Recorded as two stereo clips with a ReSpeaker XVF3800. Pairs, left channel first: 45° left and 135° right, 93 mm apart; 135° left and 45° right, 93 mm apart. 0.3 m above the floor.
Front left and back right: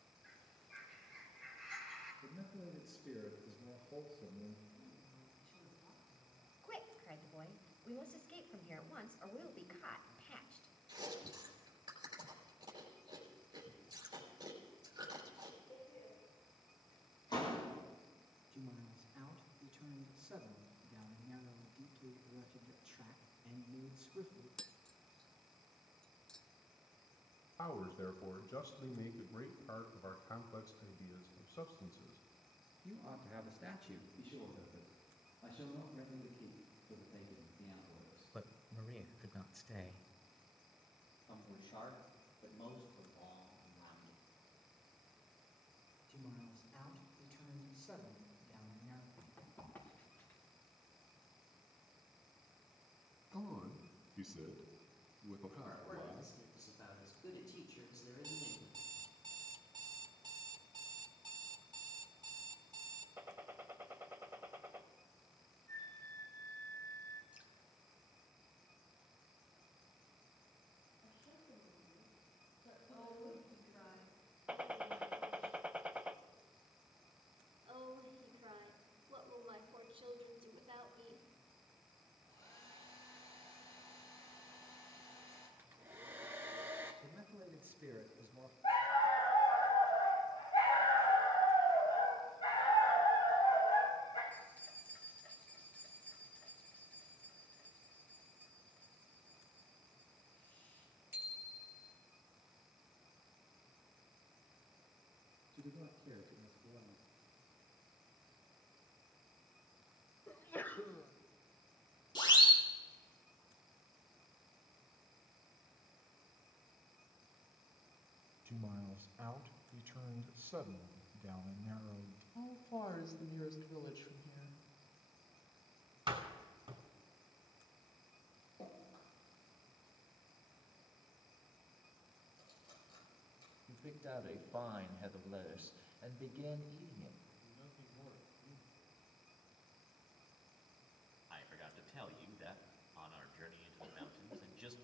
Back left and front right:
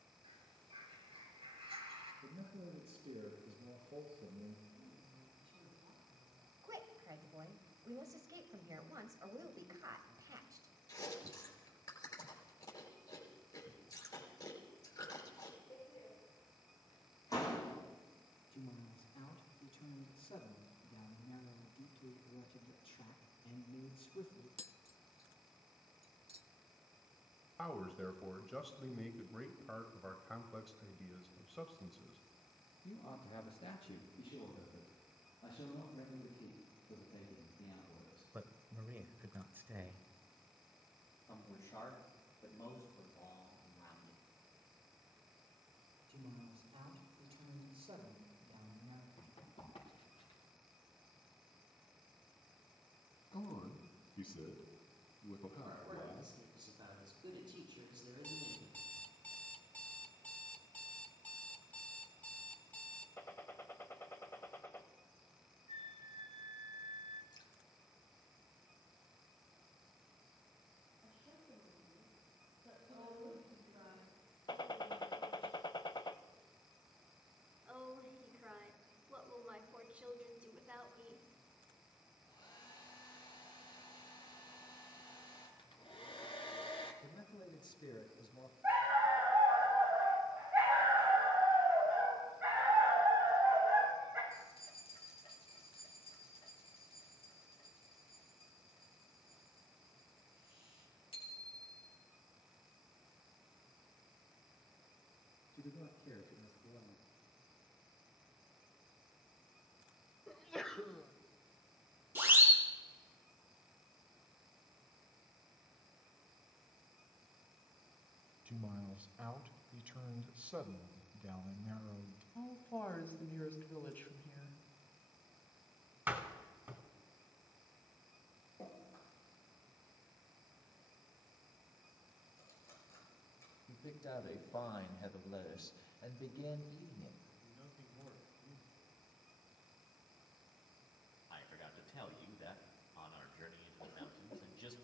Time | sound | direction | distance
0.2 | a bird | 40° right | 5 m
2.2 | a man speaking | 40° right | 5.5 m
4.7 | a woman speaking | 35° right | 7 m
6.6 | a woman speaking | 25° right | 1.6 m
10.9 | chewing | straight behind | 5 m
15.7 | a door slam | 85° left | 9 m
18.5 | a man speaking | 145° left | 5 m
24.6 | tapping | 40° right | 0.5 m
27.6 | a man speaking | 45° left | 1.1 m
32.8 | a man speaking | 140° left | 4 m
34.2 | a man speaking | 110° left | 6 m
38.3 | a man speaking | 40° right | 1.0 m
41.3 | a man speaking | 80° left | 7 m
46.1 | a man speaking | 35° right | 5.5 m
49.2 | running footsteps | 115° left | 8.5 m
53.3 | a man speaking | 140° left | 2.5 m
55.6 | a man speaking | 5° right | 8 m
58.2 | an alarm clock | 155° right | 1.0 m
63.2 | a gunshot | straight behind | 1.3 m
65.7 | a flute | 15° right | 1.9 m
67.3 | dripping | 150° left | 2 m
71.0 | a woman speaking | 35° left | 7 m
72.9 | a woman speaking | 30° right | 8.5 m
74.5 | a gunshot | 150° left | 0.8 m
77.7 | a woman speaking | 120° right | 2 m
82.3 | a hair dryer | 95° left | 5 m
85.6 | a hair dryer | 155° left | 2.5 m
87.0 | a man speaking | 160° left | 2 m
88.6 | a dog barking | 25° left | 7 m
94.3 | keys jangling | 120° left | 3.5 m
101.1 | a bicycle bell | 160° left | 4 m
105.5 | a man speaking | 175° right | 5 m
110.3 | a sneeze | 60° left | 0.9 m
112.2 | a siren | 20° left | 3 m
118.5 | a man speaking | 100° right | 1.0 m
122.3 | a woman speaking | 70° left | 1.6 m
126.1 | a door slam | 115° right | 2.5 m
128.6 | dripping | 75° left | 5.5 m
133.7 | a man speaking | 160° left | 1.6 m
137.2 | a man speaking | 30° left | 4 m
141.3 | a man speaking | 145° left | 2.5 m
143.8 | a cough | 145° left | 1.7 m